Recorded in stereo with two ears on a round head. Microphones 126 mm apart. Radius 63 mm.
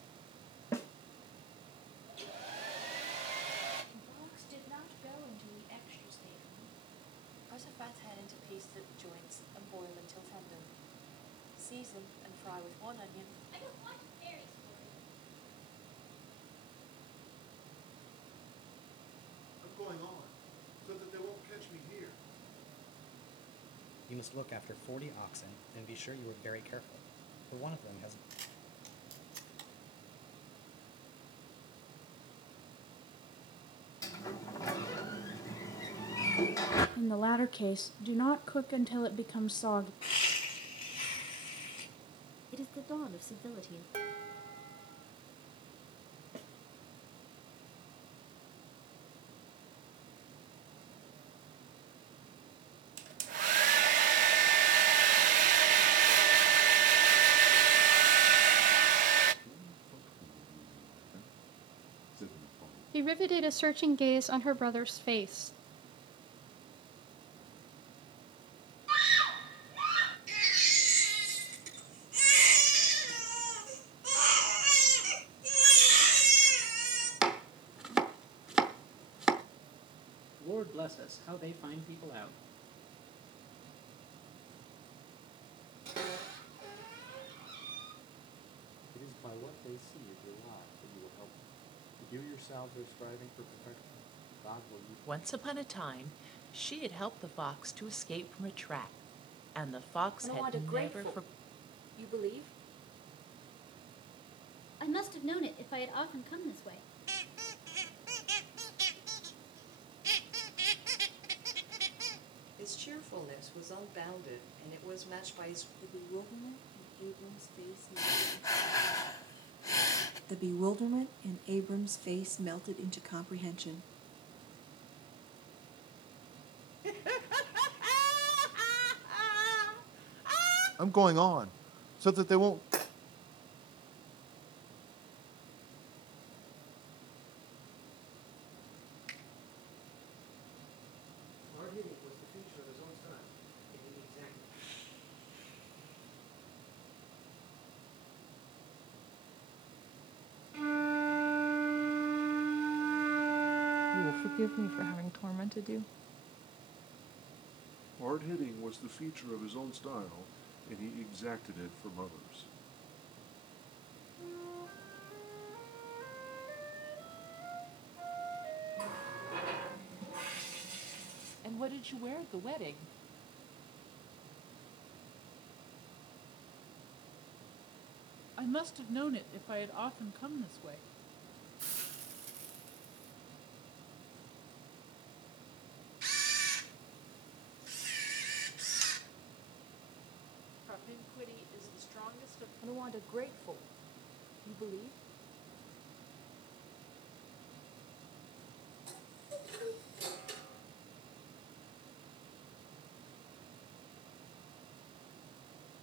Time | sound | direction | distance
0.7 | a snare drum | 20° left (ahead or behind) | 1.3 m
2.1 | a hair dryer | 45° right (ahead or behind) | 2.5 m
3.9 | a woman speaking | 45° right (ahead or behind) | 7.5 m
7.5 | a woman speaking | 30° right (ahead or behind) | 3 m
13.5 | a woman speaking | 45° right (ahead or behind) | 5.5 m
19.6 | a man speaking | 60° right (ahead or behind) | 9.5 m
24.1 | a man speaking | 50° left (ahead or behind) | 0.9 m
28.3 | a camera shutter | 80° right | 3 m
34.0 | a sliding door | 25° left (ahead or behind) | 1.1 m
37.0 | a woman speaking | 30° left (ahead or behind) | 0.9 m
40.0 | laughter | 40° left (ahead or behind) | 3 m
42.5 | a woman speaking | 10° right (ahead or behind) | 1.6 m
43.9 | dishes clattering | 50° right (ahead or behind) | 2.5 m
46.4 | a snare drum | 45° right (ahead or behind) | 1.2 m
53.0 | a hair dryer | 60° right (ahead or behind) | 0.7 m
59.4 | a man speaking | 10° right (ahead or behind) | 2.5 m
62.9 | a woman speaking | 30° right (ahead or behind) | 0.7 m
68.9 | a scream | 40° right (ahead or behind) | 4 m
70.3 | a baby crying | 60° right (ahead or behind) | 6 m
77.2 | chopping | 5° right (ahead or behind) | 0.9 m
80.4 | a man speaking | 20° right (ahead or behind) | 2 m
85.8 | a cupboard door | 35° right (ahead or behind) | 7.5 m
88.9 | a man speaking | 25° left (ahead or behind) | 2.5 m
95.1 | a woman speaking | 5° left (ahead or behind) | 0.9 m
100.2 | a woman speaking | 85° right | 3.5 m
104.8 | a woman speaking | 40° left (ahead or behind) | 1.8 m
107.1 | a squeak | 20° right (ahead or behind) | 0.7 m
112.6 | a woman speaking | 65° right (ahead or behind) | 4 m
115.8 | a woman speaking | 45° left (ahead or behind) | 2.5 m
118.0 | breathing | 25° left (ahead or behind) | 0.9 m
120.3 | a woman speaking | 40° right (ahead or behind) | 1.6 m
126.8 | laughter | 75° right (ahead or behind) | 2.5 m
130.8 | a man speaking | 25° right (ahead or behind) | 0.5 m
132.7 | breaking glass | 40° right (ahead or behind) | 8 m
139.1 | a finger snap | 65° right (ahead or behind) | 4.5 m
141.5 | a man speaking | 50° right (ahead or behind) | 10 m
144.5 | laughter | 70° right (ahead or behind) | 5 m
150.5 | a flute | 20° right (ahead or behind) | 2 m
153.9 | a woman speaking | 10° left (ahead or behind) | 0.6 m
158.0 | a man speaking | centre (ahead or behind) | 1.9 m
164.2 | a flute | 30° right (ahead or behind) | 3 m
168.8 | a running tap | 45° right (ahead or behind) | 7 m
171.4 | a woman speaking | 30° right (ahead or behind) | 1.0 m
178.4 | a woman speaking | 30° right (ahead or behind) | 0.9 m
181.6 | a hiss | 50° right (ahead or behind) | 2 m
186.0 | a camera shutter | 70° right (ahead or behind) | 2.5 m
190.7 | a woman speaking | 60° right (ahead or behind) | 3.5 m
192.6 | a woman speaking | 20° right (ahead or behind) | 1.4 m
198.9 | a chime | 80° right | 8.5 m